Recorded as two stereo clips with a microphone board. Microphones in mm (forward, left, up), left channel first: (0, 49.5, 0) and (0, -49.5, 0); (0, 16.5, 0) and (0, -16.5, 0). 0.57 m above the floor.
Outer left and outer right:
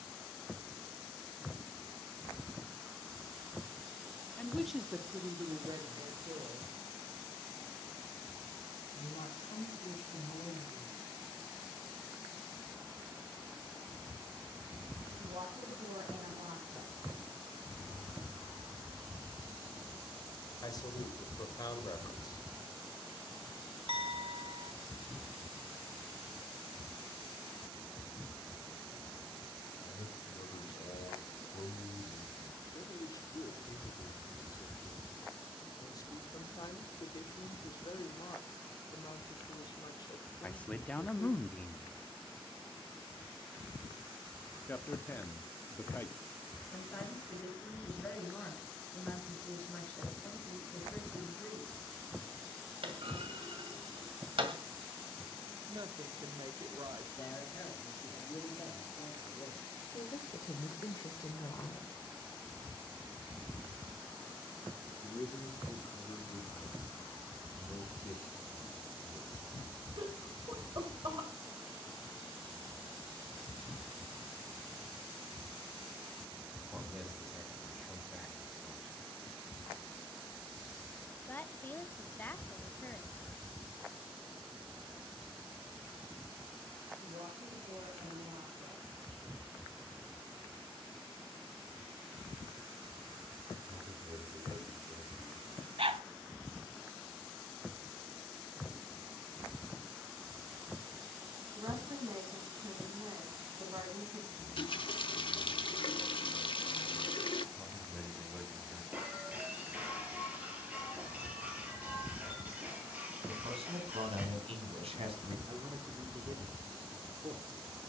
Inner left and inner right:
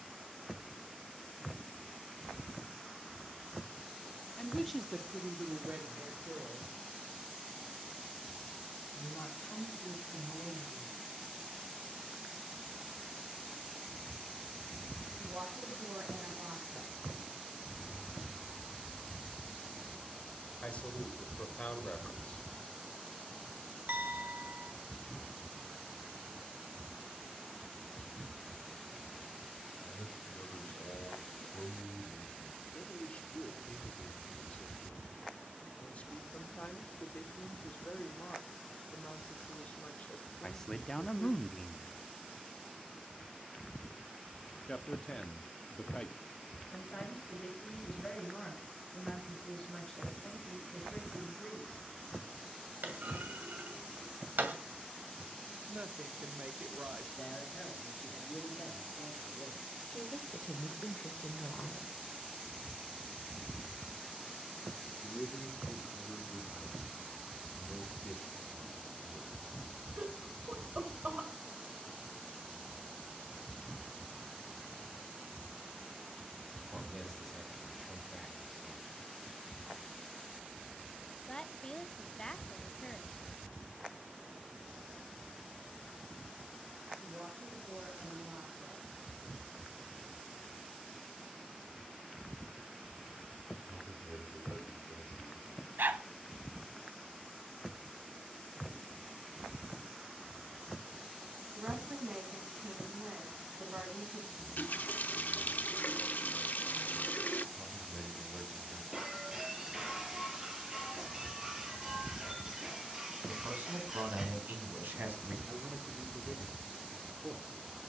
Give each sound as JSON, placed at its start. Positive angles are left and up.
{"t": 4.4, "sound": "a woman speaking", "side_deg": 15, "distance_m": 1.2}
{"t": 8.9, "sound": "a woman speaking", "side_deg": 75, "distance_m": 4.5}
{"t": 15.2, "sound": "a woman speaking", "side_deg": -80, "distance_m": 7.0}
{"t": 17.6, "sound": "an explosion", "side_deg": 0, "distance_m": 5.5}
{"t": 20.6, "sound": "a man speaking", "side_deg": 45, "distance_m": 2.5}
{"t": 23.9, "sound": "a clink", "side_deg": -65, "distance_m": 1.2}
{"t": 29.8, "sound": "a man speaking", "side_deg": 60, "distance_m": 2.5}
{"t": 32.7, "sound": "a man speaking", "side_deg": 40, "distance_m": 1.5}
{"t": 36.3, "sound": "a woman speaking", "side_deg": 50, "distance_m": 1.3}
{"t": 40.4, "sound": "a man speaking", "side_deg": 15, "distance_m": 0.6}
{"t": 44.7, "sound": "a man speaking", "side_deg": 20, "distance_m": 0.6}
{"t": 46.7, "sound": "a woman speaking", "side_deg": 15, "distance_m": 8.0}
{"t": 52.8, "sound": "a clunk", "side_deg": -65, "distance_m": 2.5}
{"t": 55.7, "sound": "a woman speaking", "side_deg": -45, "distance_m": 0.8}
{"t": 57.1, "sound": "a man speaking", "side_deg": 25, "distance_m": 6.5}
{"t": 59.9, "sound": "a woman speaking", "side_deg": 40, "distance_m": 1.6}
{"t": 65.0, "sound": "a man speaking", "side_deg": 30, "distance_m": 6.0}
{"t": 70.0, "sound": "laughter", "side_deg": -55, "distance_m": 2.5}
{"t": 76.7, "sound": "a man speaking", "side_deg": -10, "distance_m": 2.5}
{"t": 81.3, "sound": "a woman speaking", "side_deg": 20, "distance_m": 0.7}
{"t": 87.0, "sound": "a woman speaking", "side_deg": -80, "distance_m": 6.5}
{"t": 93.7, "sound": "a man speaking", "side_deg": -80, "distance_m": 7.0}
{"t": 95.8, "sound": "a dog barking", "side_deg": -75, "distance_m": 0.9}
{"t": 101.5, "sound": "a woman speaking", "side_deg": -40, "distance_m": 5.0}
{"t": 104.4, "sound": "a running tap", "side_deg": 60, "distance_m": 0.7}
{"t": 107.5, "sound": "a man speaking", "side_deg": 0, "distance_m": 2.5}
{"t": 108.9, "sound": "breaking glass", "side_deg": -15, "distance_m": 4.5}
{"t": 113.3, "sound": "a man speaking", "side_deg": -80, "distance_m": 3.5}
{"t": 115.5, "sound": "a man speaking", "side_deg": -45, "distance_m": 1.5}